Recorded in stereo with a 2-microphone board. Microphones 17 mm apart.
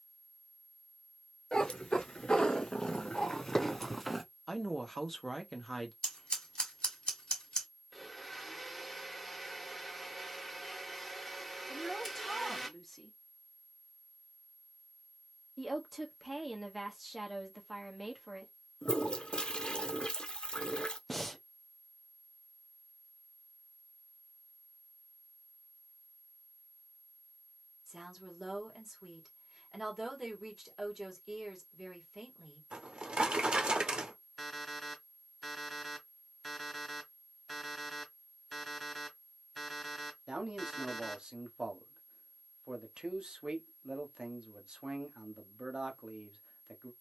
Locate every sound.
1.5 s a cat meowing: 65° left (ahead or behind), 1.4 m; by 4.2 s 5° right (ahead or behind), 0.8 m
4.5 s a woman speaking: 20° left (ahead or behind), 0.9 m
6.0 s scissors: 60° left (ahead or behind), 1.5 m
7.9 s a blender: centre (ahead or behind), 1.5 m
11.7 s a woman speaking: 15° left (ahead or behind), 1.1 m
15.6 s a woman speaking: centre (ahead or behind), 1.1 m
18.8 s a toilet flushing: 65° left (ahead or behind), 0.5 m
21.1 s breathing: 10° left (ahead or behind), 0.6 m
27.9 s a woman speaking: 15° right (ahead or behind), 1.7 m
32.7 s a drawer: 80° right, 0.9 m
34.4 s an alarm clock: centre (ahead or behind), 1.7 m
40.3 s a man speaking: 50° right (ahead or behind), 0.9 m